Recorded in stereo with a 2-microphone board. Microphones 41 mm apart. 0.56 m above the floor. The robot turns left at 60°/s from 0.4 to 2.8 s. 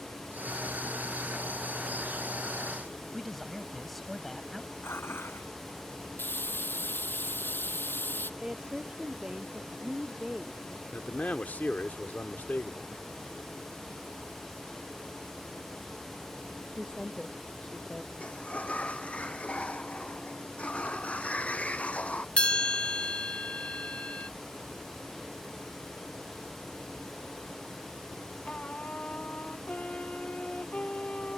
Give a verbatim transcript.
We desire this or that outcome. They had searched in vain for three days. That the man was serious was unmistakable. Who sent it? She said.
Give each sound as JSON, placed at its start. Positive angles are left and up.
{"t": 3.1, "sound": "a man speaking", "side_deg": 5}
{"t": 4.8, "sound": "dishes clattering", "side_deg": 75}
{"t": 6.2, "sound": "frying", "side_deg": 55}
{"t": 8.4, "sound": "a woman speaking", "side_deg": -20}
{"t": 10.9, "sound": "a man speaking", "side_deg": 45}
{"t": 16.8, "sound": "a woman speaking", "side_deg": 25}
{"t": 18.2, "sound": "a sliding door", "side_deg": 30}
{"t": 22.4, "sound": "a bell", "side_deg": 25}
{"t": 28.5, "sound": "a trumpet", "side_deg": 30}